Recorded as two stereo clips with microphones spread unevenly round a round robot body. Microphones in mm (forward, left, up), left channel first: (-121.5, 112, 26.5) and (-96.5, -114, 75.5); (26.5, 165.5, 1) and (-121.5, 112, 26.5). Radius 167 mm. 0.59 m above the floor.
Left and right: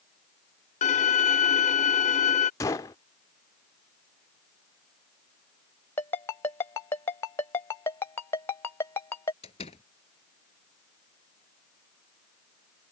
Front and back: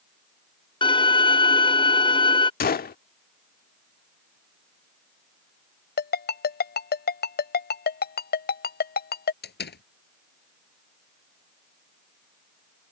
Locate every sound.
0.8 s a violin: 60° left
2.6 s a gunshot: 20° left
6.0 s a ringtone: 15° left
9.4 s a door slam: 25° left